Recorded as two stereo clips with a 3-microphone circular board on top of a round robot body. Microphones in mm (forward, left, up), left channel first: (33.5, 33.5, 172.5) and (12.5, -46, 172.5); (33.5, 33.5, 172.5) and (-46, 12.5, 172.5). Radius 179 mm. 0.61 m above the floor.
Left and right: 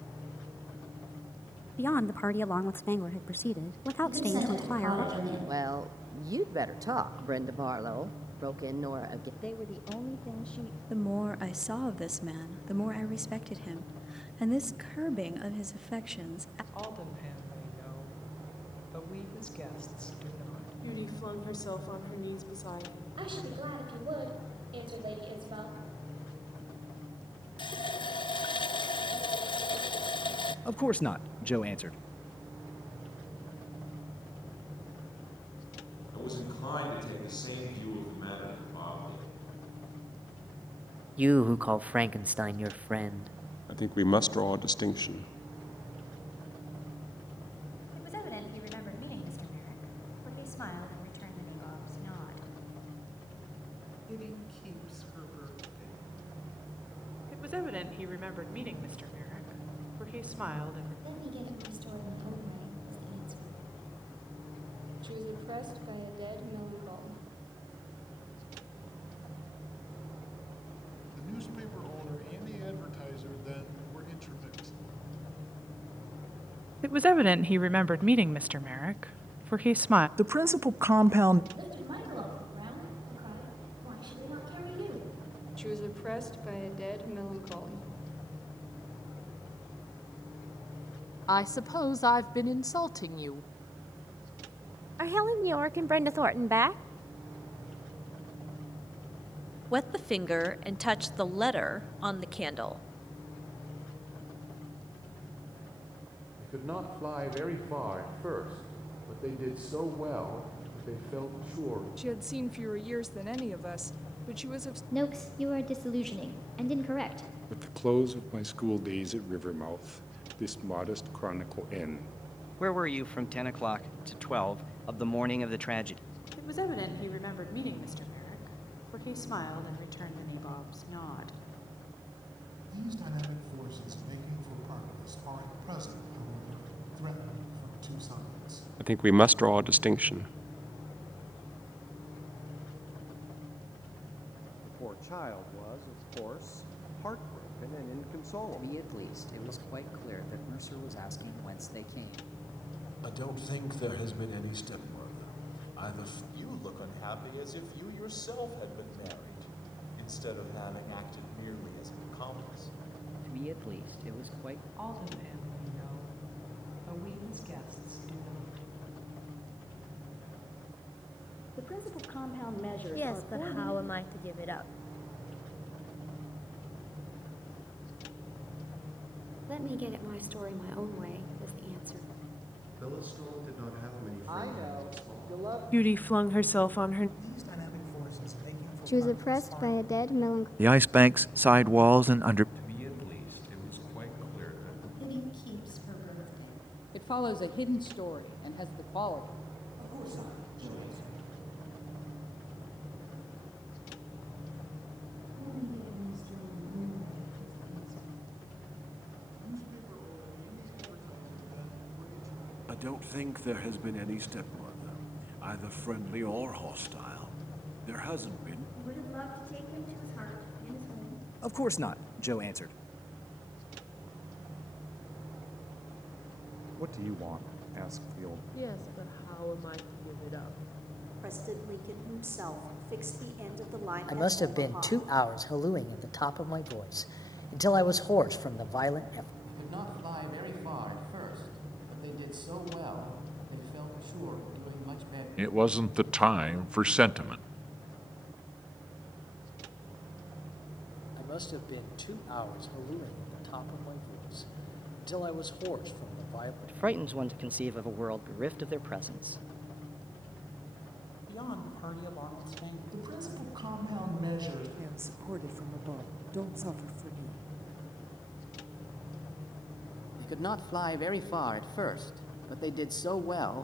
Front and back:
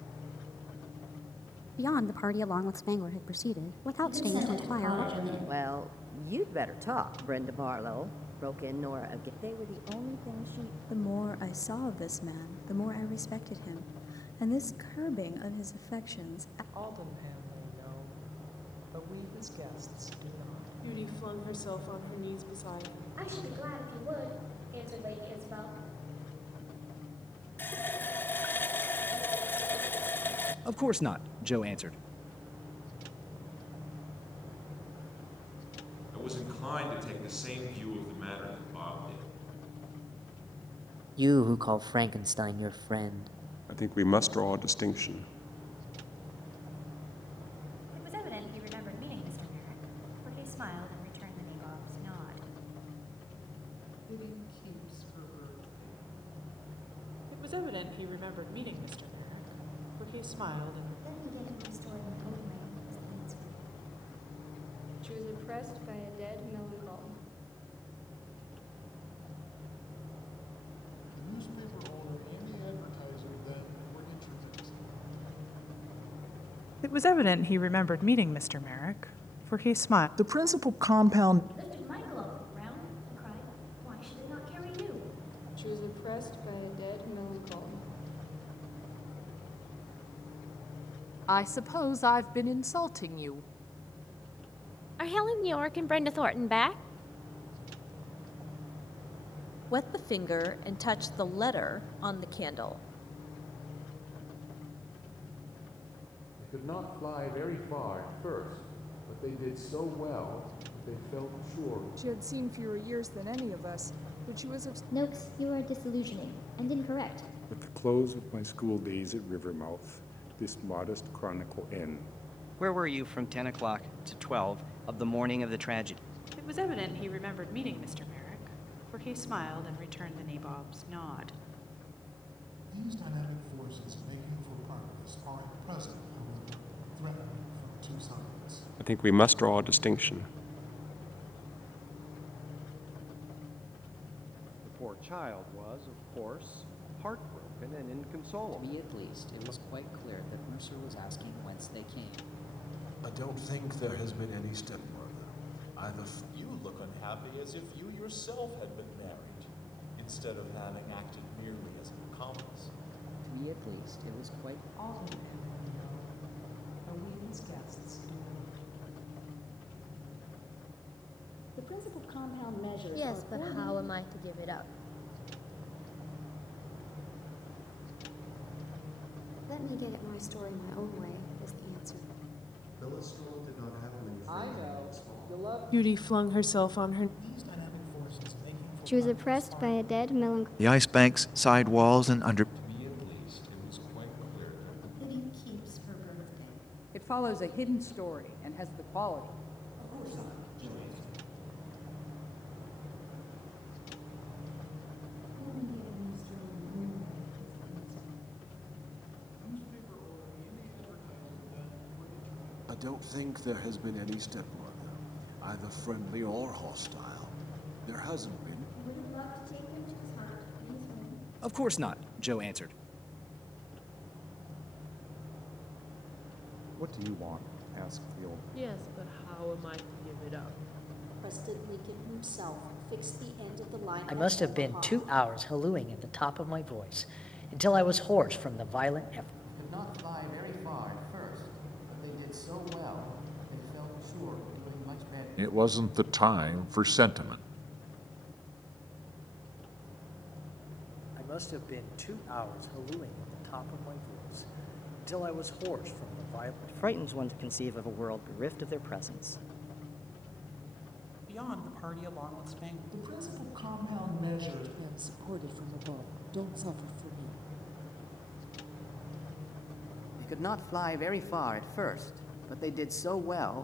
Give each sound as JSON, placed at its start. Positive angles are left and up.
{"t": 1.8, "sound": "a woman speaking", "azimuth_deg": 30, "distance_m": 1.0}
{"t": 4.0, "sound": "a woman speaking", "azimuth_deg": -150, "distance_m": 7.5}
{"t": 5.5, "sound": "a woman speaking", "azimuth_deg": -120, "distance_m": 0.9}
{"t": 9.4, "sound": "a woman speaking", "azimuth_deg": 145, "distance_m": 1.4}
{"t": 10.9, "sound": "a woman speaking", "azimuth_deg": -20, "distance_m": 1.5}
{"t": 16.7, "sound": "a woman speaking", "azimuth_deg": 155, "distance_m": 4.0}
{"t": 20.8, "sound": "a woman speaking", "azimuth_deg": 40, "distance_m": 3.5}
{"t": 23.2, "sound": "a woman speaking", "azimuth_deg": -105, "distance_m": 4.5}
{"t": 27.6, "sound": "a running tap", "azimuth_deg": 80, "distance_m": 1.1}
{"t": 30.6, "sound": "a man speaking", "azimuth_deg": 125, "distance_m": 0.8}
{"t": 36.1, "sound": "a man speaking", "azimuth_deg": 110, "distance_m": 9.5}
{"t": 41.2, "sound": "a man speaking", "azimuth_deg": -175, "distance_m": 0.9}
{"t": 43.7, "sound": "a man speaking", "azimuth_deg": 60, "distance_m": 1.2}
{"t": 48.0, "sound": "a woman speaking", "azimuth_deg": 135, "distance_m": 5.0}
{"t": 54.1, "sound": "a woman speaking", "azimuth_deg": -10, "distance_m": 9.0}
{"t": 57.3, "sound": "a woman speaking", "azimuth_deg": 180, "distance_m": 2.5}
{"t": 61.0, "sound": "a woman speaking", "azimuth_deg": -110, "distance_m": 5.5}
{"t": 65.0, "sound": "a woman speaking", "azimuth_deg": -85, "distance_m": 5.0}
{"t": 71.1, "sound": "a man speaking", "azimuth_deg": -10, "distance_m": 4.5}
{"t": 76.8, "sound": "a woman speaking", "azimuth_deg": -35, "distance_m": 0.8}
{"t": 80.2, "sound": "a woman speaking", "azimuth_deg": -150, "distance_m": 1.0}
{"t": 81.5, "sound": "a woman speaking", "azimuth_deg": -80, "distance_m": 7.5}
{"t": 85.6, "sound": "a woman speaking", "azimuth_deg": -10, "distance_m": 4.0}
{"t": 91.3, "sound": "a woman speaking", "azimuth_deg": 55, "distance_m": 0.9}
{"t": 95.0, "sound": "a woman speaking", "azimuth_deg": -65, "distance_m": 0.6}
{"t": 99.7, "sound": "a woman speaking", "azimuth_deg": -20, "distance_m": 1.1}
{"t": 106.4, "sound": "a man speaking", "azimuth_deg": -30, "distance_m": 3.0}
{"t": 112.0, "sound": "a woman speaking", "azimuth_deg": 170, "distance_m": 1.1}
{"t": 114.9, "sound": "a woman speaking", "azimuth_deg": -10, "distance_m": 1.8}
{"t": 117.5, "sound": "a man speaking", "azimuth_deg": -20, "distance_m": 1.2}
{"t": 122.6, "sound": "a man speaking", "azimuth_deg": 130, "distance_m": 0.8}
{"t": 126.4, "sound": "a woman speaking", "azimuth_deg": 115, "distance_m": 2.5}
{"t": 132.7, "sound": "a man speaking", "azimuth_deg": -140, "distance_m": 5.5}
{"t": 138.8, "sound": "a man speaking", "azimuth_deg": -40, "distance_m": 0.6}
{"t": 144.7, "sound": "a man speaking", "azimuth_deg": 125, "distance_m": 1.2}
{"t": 148.5, "sound": "a man speaking", "azimuth_deg": 30, "distance_m": 2.0}
{"t": 153.0, "sound": "a man speaking", "azimuth_deg": 50, "distance_m": 3.0}
{"t": 156.3, "sound": "a man speaking", "azimuth_deg": 40, "distance_m": 3.5}
{"t": 163.2, "sound": "a man speaking", "azimuth_deg": -170, "distance_m": 1.6}
{"t": 164.8, "sound": "a woman speaking", "azimuth_deg": -30, "distance_m": 6.0}
{"t": 171.6, "sound": "a woman speaking", "azimuth_deg": 5, "distance_m": 2.5}
{"t": 172.9, "sound": "a woman speaking", "azimuth_deg": 25, "distance_m": 1.4}
{"t": 179.5, "sound": "a woman speaking", "azimuth_deg": -35, "distance_m": 3.0}
{"t": 182.8, "sound": "a man speaking", "azimuth_deg": -35, "distance_m": 8.5}
{"t": 184.3, "sound": "a woman speaking", "azimuth_deg": -145, "distance_m": 2.5}
{"t": 185.7, "sound": "a woman speaking", "azimuth_deg": 10, "distance_m": 1.0}
{"t": 187.2, "sound": "a man speaking", "azimuth_deg": 25, "distance_m": 4.5}
{"t": 188.9, "sound": "a woman speaking", "azimuth_deg": 110, "distance_m": 0.7}
{"t": 190.6, "sound": "a man speaking", "azimuth_deg": -75, "distance_m": 0.5}
{"t": 192.6, "sound": "a man speaking", "azimuth_deg": 10, "distance_m": 5.0}
{"t": 195.0, "sound": "a woman speaking", "azimuth_deg": 50, "distance_m": 7.0}
{"t": 196.9, "sound": "a woman speaking", "azimuth_deg": 70, "distance_m": 1.4}
{"t": 199.8, "sound": "a man speaking", "azimuth_deg": -135, "distance_m": 6.5}
{"t": 205.4, "sound": "a woman speaking", "azimuth_deg": -150, "distance_m": 9.5}
{"t": 209.3, "sound": "a man speaking", "azimuth_deg": -55, "distance_m": 7.5}
{"t": 212.7, "sound": "a man speaking", "azimuth_deg": -165, "distance_m": 1.8}
{"t": 218.8, "sound": "a woman speaking", "azimuth_deg": -5, "distance_m": 8.5}
{"t": 221.4, "sound": "a man speaking", "azimuth_deg": 115, "distance_m": 0.9}
{"t": 226.8, "sound": "a man speaking", "azimuth_deg": -145, "distance_m": 1.0}
{"t": 228.5, "sound": "a woman speaking", "azimuth_deg": 105, "distance_m": 1.7}
{"t": 231.2, "sound": "a woman speaking", "azimuth_deg": -165, "distance_m": 3.0}
{"t": 234.1, "sound": "a man speaking", "azimuth_deg": 90, "distance_m": 1.6}
{"t": 239.5, "sound": "a man speaking", "azimuth_deg": -125, "distance_m": 5.5}
{"t": 245.4, "sound": "a man speaking", "azimuth_deg": 180, "distance_m": 0.8}
{"t": 251.2, "sound": "a man speaking", "azimuth_deg": 70, "distance_m": 2.5}
{"t": 256.6, "sound": "a man speaking", "azimuth_deg": -40, "distance_m": 0.8}
{"t": 261.3, "sound": "a woman speaking", "azimuth_deg": 100, "distance_m": 4.0}
{"t": 262.9, "sound": "a woman speaking", "azimuth_deg": -140, "distance_m": 6.5}
{"t": 264.8, "sound": "a woman speaking", "azimuth_deg": -165, "distance_m": 1.3}
{"t": 270.2, "sound": "a man speaking", "azimuth_deg": 60, "distance_m": 1.7}